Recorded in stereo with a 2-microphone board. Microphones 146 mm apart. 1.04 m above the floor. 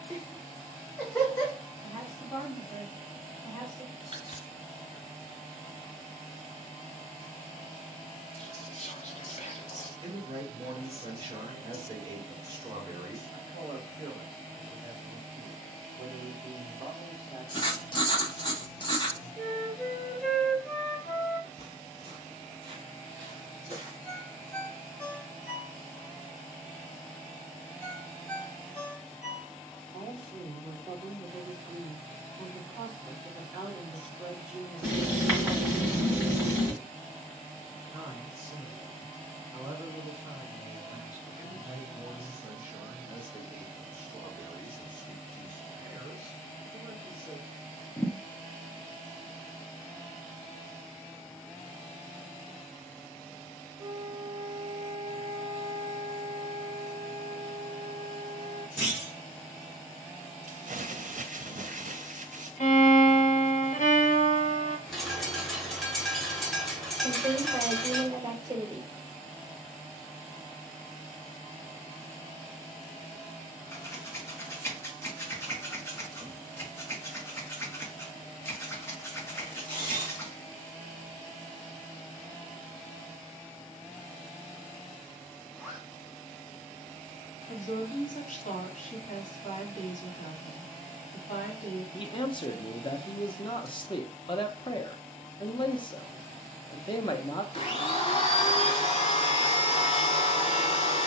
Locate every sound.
0.1 s laughter: 30° right (ahead or behind), 2.0 m; by 1.6 s 30° left (ahead or behind), 1.5 m
1.8 s a woman speaking: 15° left (ahead or behind), 1.4 m
4.0 s a crack: 55° left (ahead or behind), 1.6 m
8.4 s whispering: 50° left (ahead or behind), 0.7 m
10.0 s a man speaking: 30° right (ahead or behind), 2.5 m
13.3 s a man speaking: centre (ahead or behind), 2.5 m
17.5 s writing: 35° left (ahead or behind), 0.6 m
19.4 s a flute: 5° left (ahead or behind), 2.5 m
21.6 s footsteps: 25° right (ahead or behind), 1.1 m; by 23.9 s 30° right (ahead or behind), 2 m
24.1 s a ringtone: 5° left (ahead or behind), 2 m
29.9 s a woman speaking: 5° left (ahead or behind), 1.7 m
34.8 s writing: 15° right (ahead or behind), 1.9 m
37.9 s a man speaking: 10° right (ahead or behind), 1.7 m
41.4 s a man speaking: 10° right (ahead or behind), 1.4 m
48.0 s a thud: 15° left (ahead or behind), 0.7 m
53.8 s a flute: 45° right (ahead or behind), 0.5 m
58.8 s a clunk: 15° right (ahead or behind), 2.5 m
60.5 s crumpling: 65° right (ahead or behind), 0.5 m
62.6 s a violin: 60° left (ahead or behind), 0.6 m
64.9 s a bird: centre (ahead or behind), 0.9 m
67.0 s a woman speaking: 25° right (ahead or behind), 1.2 m
73.7 s scissors: 20° left (ahead or behind), 0.9 m
79.3 s a camera shutter: 35° right (ahead or behind), 2 m
85.5 s a zipper: centre (ahead or behind), 1.9 m
87.5 s a woman speaking: 65° left (ahead or behind), 1.3 m
91.9 s a man speaking: 35° left (ahead or behind), 0.6 m
97.5 s a blender: 40° left (ahead or behind), 1.1 m